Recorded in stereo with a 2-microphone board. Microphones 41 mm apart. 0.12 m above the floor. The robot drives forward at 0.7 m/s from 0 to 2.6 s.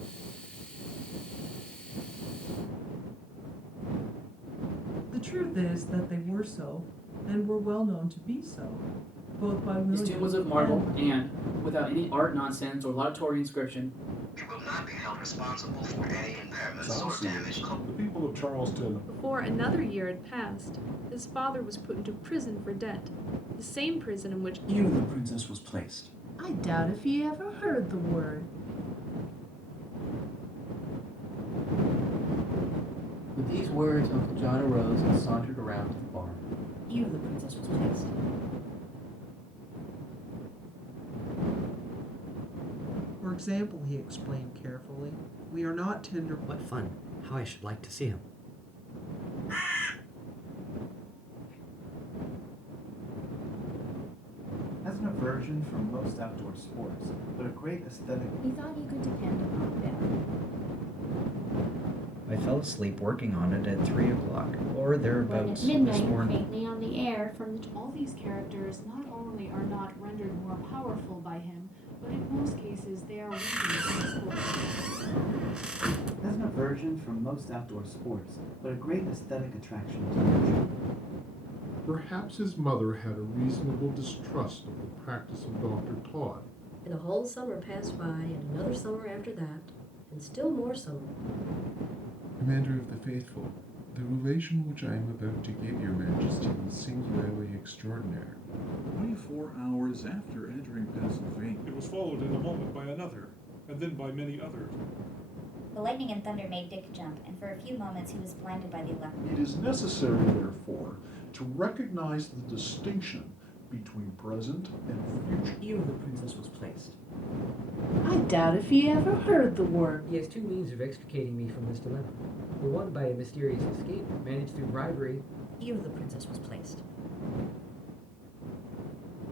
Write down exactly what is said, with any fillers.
The truth is that they were so, and were well known to be so, both by William. His tomb was of marble and, without any art nonsense or laudatory inscription. He will not be held responsible for any impairments or damage. The people of Charleston. Before another year had passed, his father was put into prison for debt, the same prison in which you, the princess, was placed. I doubt if he ever heard the word. With these words, Uncle John arose and sauntered around to the barn. You, the princess, was placed. For example, he explained carefully, we are not tender. What fun. How I should like to see him. Has an aversion for most outdoor sports, but a great aesthetic. He thought he could depend upon them. I fell asleep working on it at three o'clock, or thereabouts. At midnight, faintly on the air from the... All these characters not only are not rendered more powerful by him, but in most cases they are weakened. Has an aversion for most outdoor sports, but a great aesthetic attraction to nature. Perhaps his mother had a reasonable distrust of the practice of Doctor Todd. And a whole summer passed by, and another summer after that, and still more summer. Commander of the Faithful, the relation which I am about to give your Majesty is singularly extraordinary. Twenty-four hours after entering Pennsylvania, it was followed in a moment by another, and then by many others. The lightning and thunder made Dick jump, and for a few moments he was blinded by the electric. It is necessary, therefore, to recognize the distinction between present and future. Here the princess was placed. I doubt if he ever heard the word. He has two means of extricating me from this dilemma. The one by a mysterious escape, managed through bribery. Here the princess was placed.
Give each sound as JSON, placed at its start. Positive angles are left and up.
{"t": 5.1, "sound": "a woman speaking", "side_deg": -15, "distance_m": 1.8}
{"t": 9.9, "sound": "a man speaking", "side_deg": 55, "distance_m": 4.0}
{"t": 14.4, "sound": "a man speaking", "side_deg": 15, "distance_m": 4.0}
{"t": 16.8, "sound": "a man speaking", "side_deg": 45, "distance_m": 3.5}
{"t": 19.1, "sound": "a woman speaking", "side_deg": 5, "distance_m": 1.1}
{"t": 24.7, "sound": "a man speaking", "side_deg": 15, "distance_m": 5.0}
{"t": 26.4, "sound": "a woman speaking", "side_deg": 20, "distance_m": 1.4}
{"t": 33.4, "sound": "a man speaking", "side_deg": 60, "distance_m": 4.0}
{"t": 36.9, "sound": "a man speaking", "side_deg": 40, "distance_m": 2.5}
{"t": 43.2, "sound": "a woman speaking", "side_deg": -15, "distance_m": 1.1}
{"t": 46.5, "sound": "a man speaking", "side_deg": 5, "distance_m": 1.1}
{"t": 49.5, "sound": "a bird", "side_deg": 55, "distance_m": 4.5}
{"t": 54.8, "sound": "a man speaking", "side_deg": 45, "distance_m": 4.0}
{"t": 58.4, "sound": "a woman speaking", "side_deg": 40, "distance_m": 2.0}
{"t": 62.3, "sound": "a man speaking", "side_deg": -20, "distance_m": 1.4}
{"t": 65.3, "sound": "a woman speaking", "side_deg": 5, "distance_m": 3.5}
{"t": 67.8, "sound": "a woman speaking", "side_deg": -15, "distance_m": 2.5}
{"t": 73.3, "sound": "a cupboard door", "side_deg": -15, "distance_m": 0.8}
{"t": 76.2, "sound": "a man speaking", "side_deg": 15, "distance_m": 4.5}
{"t": 81.9, "sound": "a man speaking", "side_deg": 10, "distance_m": 1.2}
{"t": 86.8, "sound": "a woman speaking", "side_deg": 20, "distance_m": 1.8}
{"t": 92.4, "sound": "a man speaking", "side_deg": -30, "distance_m": 1.2}
{"t": 99.0, "sound": "a man speaking", "side_deg": 25, "distance_m": 1.7}
{"t": 101.7, "sound": "a man speaking", "side_deg": 10, "distance_m": 1.8}
{"t": 105.8, "sound": "a woman speaking", "side_deg": 5, "distance_m": 3.0}
{"t": 109.2, "sound": "a man speaking", "side_deg": 35, "distance_m": 3.0}
{"t": 115.6, "sound": "a man speaking", "side_deg": 25, "distance_m": 1.8}
{"t": 118.0, "sound": "a woman speaking", "side_deg": 55, "distance_m": 2.0}
{"t": 120.1, "sound": "a man speaking", "side_deg": 20, "distance_m": 1.4}
{"t": 125.6, "sound": "a man speaking", "side_deg": 15, "distance_m": 1.1}